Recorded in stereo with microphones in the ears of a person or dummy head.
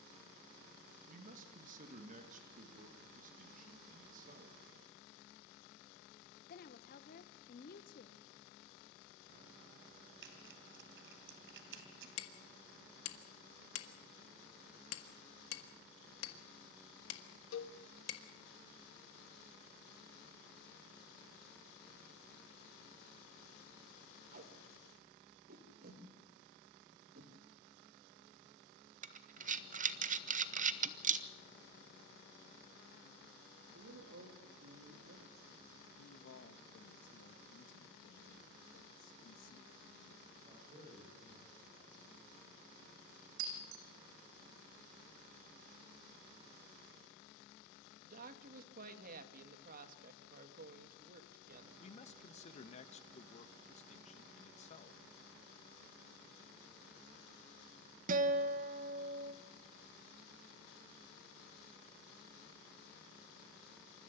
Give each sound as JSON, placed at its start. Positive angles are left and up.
{"t": 1.1, "sound": "a man speaking", "side_deg": -45, "distance_m": 2.0}
{"t": 6.5, "sound": "a woman speaking", "side_deg": 45, "distance_m": 1.1}
{"t": 10.2, "sound": "typing on a keyboard", "side_deg": -65, "distance_m": 3.0}
{"t": 12.2, "sound": "hammering", "side_deg": 80, "distance_m": 1.8}
{"t": 17.5, "sound": "a cowbell", "side_deg": 70, "distance_m": 1.2}
{"t": 24.3, "sound": "tape being pulled", "side_deg": -55, "distance_m": 3.0}
{"t": 29.0, "sound": "breathing", "side_deg": -45, "distance_m": 0.7}
{"t": 33.7, "sound": "a woman speaking", "side_deg": -80, "distance_m": 2.0}
{"t": 36.0, "sound": "a man speaking", "side_deg": 60, "distance_m": 1.3}
{"t": 40.4, "sound": "a man speaking", "side_deg": -35, "distance_m": 5.5}
{"t": 43.4, "sound": "breaking glass", "side_deg": -70, "distance_m": 3.5}
{"t": 48.0, "sound": "a woman speaking", "side_deg": -45, "distance_m": 1.8}
{"t": 51.8, "sound": "a man speaking", "side_deg": 35, "distance_m": 1.2}
{"t": 58.1, "sound": "a guitar", "side_deg": -45, "distance_m": 1.4}